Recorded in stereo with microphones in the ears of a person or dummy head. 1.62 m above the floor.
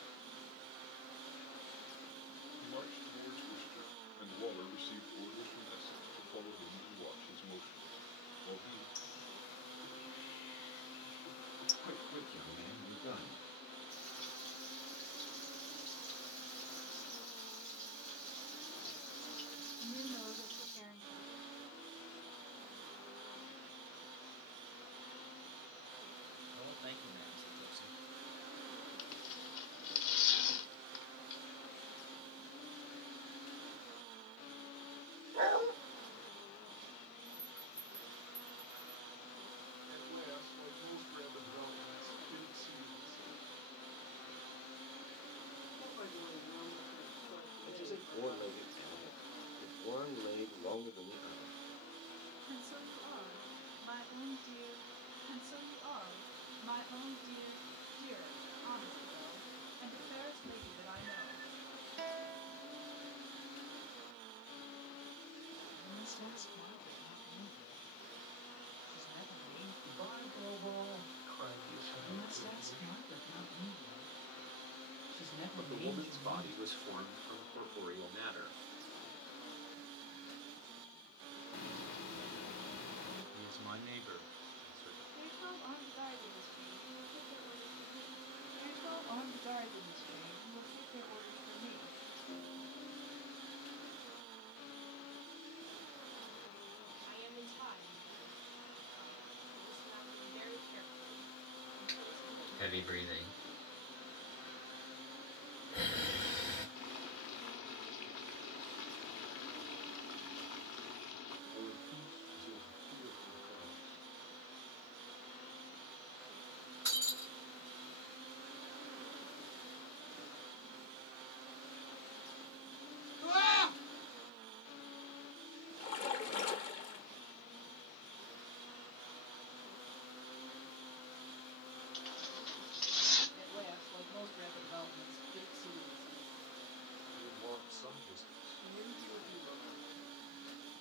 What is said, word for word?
Marched towards Worcester, and Waller received orders from Essex to follow him and watch his motions, while he... Quick, quick, young man, we're done. New nose is preparing for. Oh, thank you, ma'am, said Gibson. Four-legged animal, with one leg longer than the other. And so you are, my own dear, and so you are, my own dear, dear, honest girl, and the fairest lady that I know. Miss Miss Margaret, not moving. She's never made goodbye, Bobo, cried the ashamed Miss Miss Margaret, not moving. But the woman's body was formed from corporeal matter. He is my neighbor. There are twelve armed guards in the street who will take their orders from me. There are twelve armed guards in the street who will take their orders from me. I am in time. Listen to me very carefully. Heavy breathing.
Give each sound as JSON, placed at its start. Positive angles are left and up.
{"t": 2.6, "sound": "a man speaking", "side_deg": 65, "distance_m": 1.1}
{"t": 8.9, "sound": "a bird", "side_deg": 75, "distance_m": 0.6}
{"t": 11.8, "sound": "a man speaking", "side_deg": 45, "distance_m": 1.2}
{"t": 13.9, "sound": "frying", "side_deg": -50, "distance_m": 1.5}
{"t": 19.8, "sound": "a woman speaking", "side_deg": -15, "distance_m": 1.3}
{"t": 26.5, "sound": "a man speaking", "side_deg": -50, "distance_m": 1.4}
{"t": 29.0, "sound": "tearing paper", "side_deg": 80, "distance_m": 0.7}
{"t": 35.3, "sound": "a dog barking", "side_deg": -65, "distance_m": 2.5}
{"t": 37.2, "sound": "a rattle", "side_deg": -10, "distance_m": 1.6}
{"t": 39.9, "sound": "a man speaking", "side_deg": -75, "distance_m": 1.2}
{"t": 45.7, "sound": "a woman speaking", "side_deg": 30, "distance_m": 1.1}
{"t": 47.6, "sound": "a man speaking", "side_deg": 25, "distance_m": 0.8}
{"t": 52.5, "sound": "a woman speaking", "side_deg": -80, "distance_m": 2.0}
{"t": 55.2, "sound": "a woman speaking", "side_deg": -75, "distance_m": 1.9}
{"t": 60.4, "sound": "a cat meowing", "side_deg": -65, "distance_m": 3.0}
{"t": 62.0, "sound": "a guitar", "side_deg": -55, "distance_m": 0.5}
{"t": 65.8, "sound": "a woman speaking", "side_deg": 80, "distance_m": 1.2}
{"t": 69.8, "sound": "a man speaking", "side_deg": -75, "distance_m": 2.5}
{"t": 72.0, "sound": "a woman speaking", "side_deg": 20, "distance_m": 1.8}
{"t": 75.6, "sound": "a man speaking", "side_deg": -75, "distance_m": 2.0}
{"t": 81.5, "sound": "a hiss", "side_deg": 50, "distance_m": 1.1}
{"t": 83.3, "sound": "a man speaking", "side_deg": -65, "distance_m": 1.1}
{"t": 85.2, "sound": "a woman speaking", "side_deg": -80, "distance_m": 2.5}
{"t": 88.5, "sound": "a woman speaking", "side_deg": -45, "distance_m": 0.9}
{"t": 92.3, "sound": "a guitar", "side_deg": 40, "distance_m": 0.7}
{"t": 97.1, "sound": "a woman speaking", "side_deg": -45, "distance_m": 1.6}
{"t": 101.9, "sound": "breathing", "side_deg": 5, "distance_m": 2.0}
{"t": 106.8, "sound": "boiling", "side_deg": 70, "distance_m": 0.7}
{"t": 111.5, "sound": "a man speaking", "side_deg": -40, "distance_m": 1.0}
{"t": 116.8, "sound": "breaking glass", "side_deg": -30, "distance_m": 1.5}
{"t": 123.2, "sound": "a scream", "side_deg": 55, "distance_m": 1.6}
{"t": 125.8, "sound": "a splash", "side_deg": 40, "distance_m": 0.6}
{"t": 131.9, "sound": "tearing paper", "side_deg": -5, "distance_m": 1.0}
{"t": 133.4, "sound": "a man speaking", "side_deg": -15, "distance_m": 1.0}
{"t": 137.2, "sound": "a man speaking", "side_deg": -35, "distance_m": 1.8}
{"t": 138.6, "sound": "a woman speaking", "side_deg": -65, "distance_m": 0.7}